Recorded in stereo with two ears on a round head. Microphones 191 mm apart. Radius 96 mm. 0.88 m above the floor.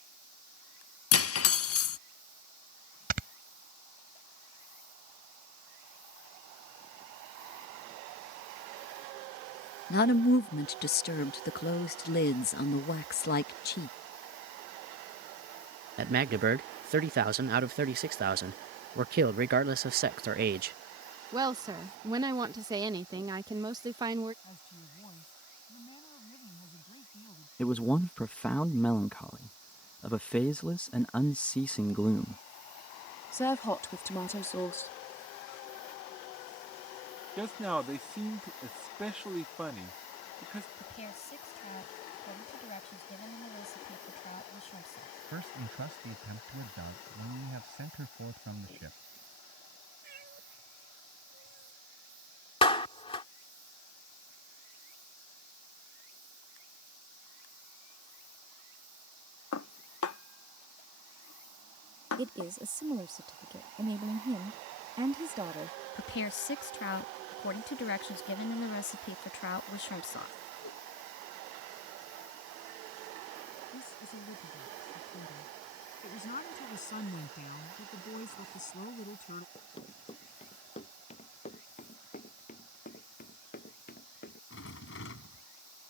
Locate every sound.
1.1 s cutlery clinking: 70° left (ahead or behind)
3.1 s snoring: 45° right (ahead or behind)
9.9 s a woman speaking: 45° left (ahead or behind)
16.0 s a man speaking: 45° right (ahead or behind)
21.3 s a woman speaking: 20° right (ahead or behind)
24.4 s a woman speaking: 25° left (ahead or behind)
27.6 s a man speaking: 5° left (ahead or behind)
33.3 s a woman speaking: 15° left (ahead or behind)
37.4 s a man speaking: 5° right (ahead or behind)
40.8 s a woman speaking: 30° left (ahead or behind)
45.3 s a man speaking: 65° right (ahead or behind)
50.0 s a cat meowing: 45° right (ahead or behind)
52.6 s a clap: 25° left (ahead or behind)
59.5 s dishes clattering: 70° left (ahead or behind)
62.2 s a woman speaking: 20° right (ahead or behind)
66.0 s a woman speaking: 55° left (ahead or behind)
70.6 s a whoosh: 85° left
73.7 s a woman speaking: 65° left (ahead or behind)
76.0 s a woman speaking: 35° left (ahead or behind)
79.5 s running footsteps: 25° left (ahead or behind); by 84.4 s 45° left (ahead or behind)
84.5 s a rattle: 60° left (ahead or behind)